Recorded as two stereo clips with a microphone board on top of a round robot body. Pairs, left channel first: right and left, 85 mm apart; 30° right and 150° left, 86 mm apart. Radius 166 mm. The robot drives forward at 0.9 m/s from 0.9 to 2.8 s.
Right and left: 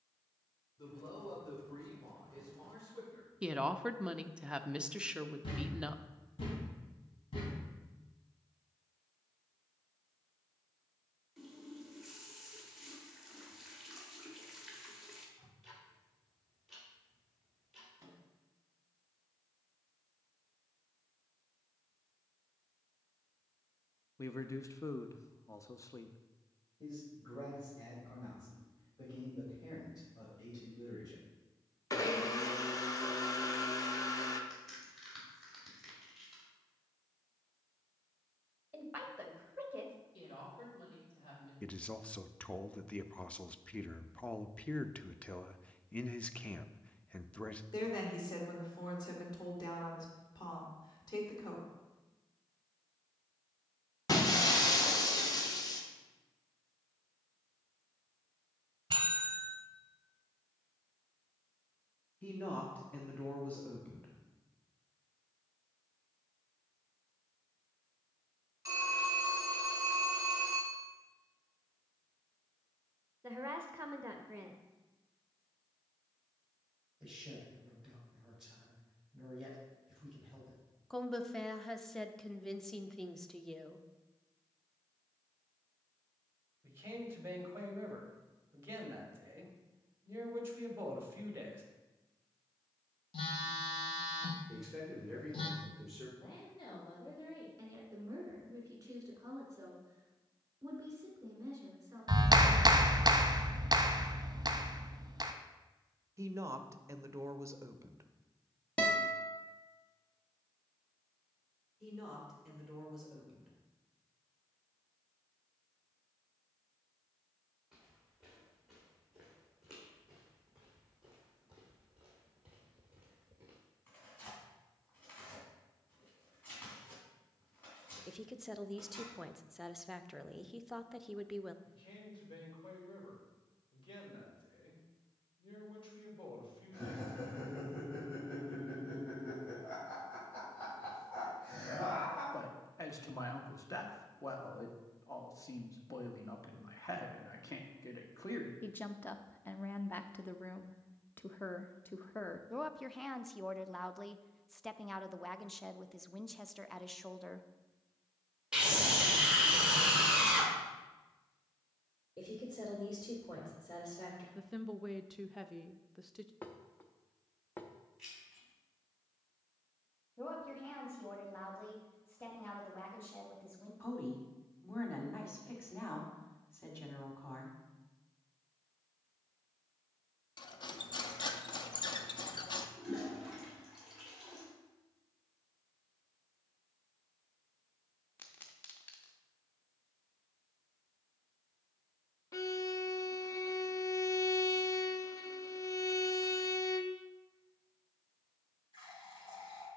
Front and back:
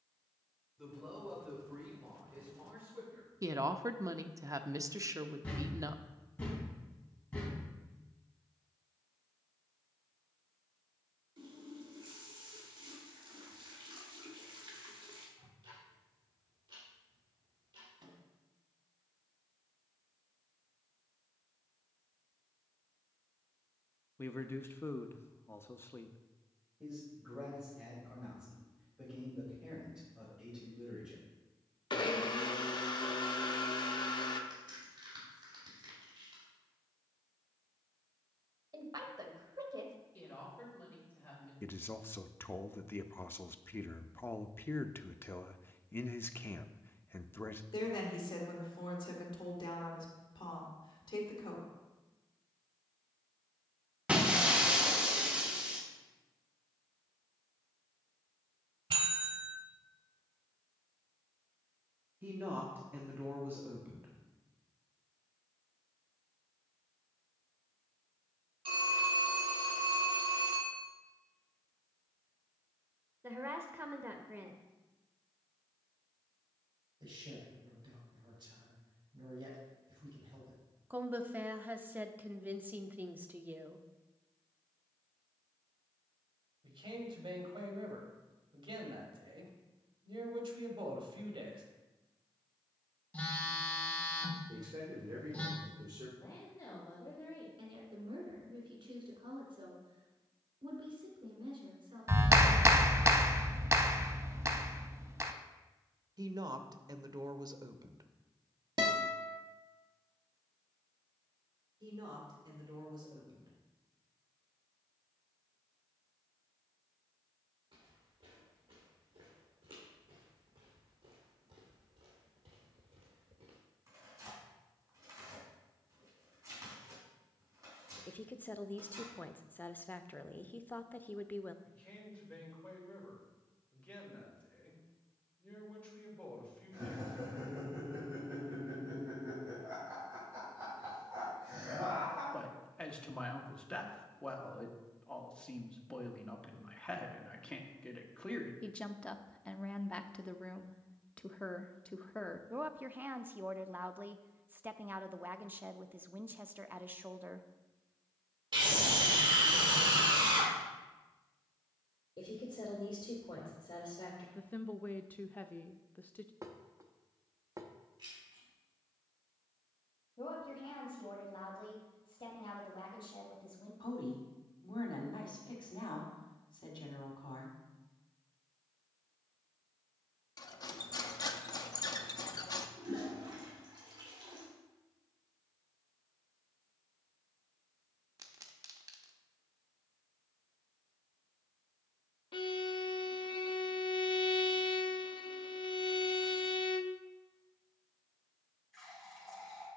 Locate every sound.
0.8 s a man speaking: 125° right, 2.5 m; by 3.3 s 145° right, 3.5 m
3.4 s a woman speaking: 165° left, 0.7 m
5.4 s a thud: 105° right, 2.5 m
11.4 s a running tap: 175° left, 1.4 m
15.4 s ticking: straight behind, 3.5 m
18.0 s a microwave: 140° left, 1.7 m
24.2 s a man speaking: 75° right, 0.6 m
26.8 s a man speaking: 135° right, 3.5 m
31.9 s a blender: 50° right, 1.0 m
34.5 s a crack: straight behind, 2.5 m
38.7 s a woman speaking: 150° left, 1.6 m
40.1 s a woman speaking: 95° right, 3.5 m
41.6 s a man speaking: 35° right, 0.6 m
47.7 s a woman speaking: 55° right, 2 m
54.1 s breaking glass: 135° right, 1.2 m
58.9 s a bell: 130° left, 0.8 m
62.2 s a woman speaking: 155° right, 1.4 m
68.7 s a phone ringing: 145° left, 3 m
73.2 s a woman speaking: 125° left, 0.9 m
77.0 s a man speaking: 175° left, 4 m
80.9 s a woman speaking: 170° right, 0.9 m
86.6 s a man speaking: 150° left, 1.8 m
93.1 s a phone buzzing: 105° right, 1.1 m
94.5 s a man speaking: 175° left, 2.5 m
96.2 s a woman speaking: 75° right, 2 m
97.6 s a woman speaking: 145° left, 2.5 m
102.1 s a clap: 105° left, 0.9 m
106.2 s a woman speaking: 135° left, 0.8 m
108.8 s a guitar: 165° right, 0.6 m
111.8 s a woman speaking: 175° left, 3 m
117.7 s footsteps: 175° left, 4 m; by 123.6 s 150° left, 0.7 m
123.9 s tearing paper: 160° right, 3 m
128.1 s a woman speaking: 5° left, 0.7 m
131.6 s a man speaking: 105° right, 2.5 m
136.7 s laughter: 160° right, 3.5 m
142.3 s a man speaking: 100° right, 1.4 m
148.6 s a woman speaking: 85° right, 0.7 m
152.5 s a woman speaking: 175° right, 0.6 m
158.5 s a scream: 170° left, 2.5 m
162.2 s a woman speaking: 60° right, 2.5 m
164.3 s a woman speaking: 5° left, 0.6 m
166.4 s dishes clattering: 160° right, 0.7 m
168.0 s keys jangling: 175° left, 3.5 m
170.2 s a woman speaking: 30° right, 1.7 m
173.8 s a woman speaking: 30° right, 2 m
180.4 s cutlery clinking: 65° right, 0.7 m
182.8 s a toilet flushing: 175° left, 3 m
188.2 s a pop: 160° right, 0.5 m
192.3 s a violin: 40° right, 0.5 m
198.7 s a running tap: 115° right, 4 m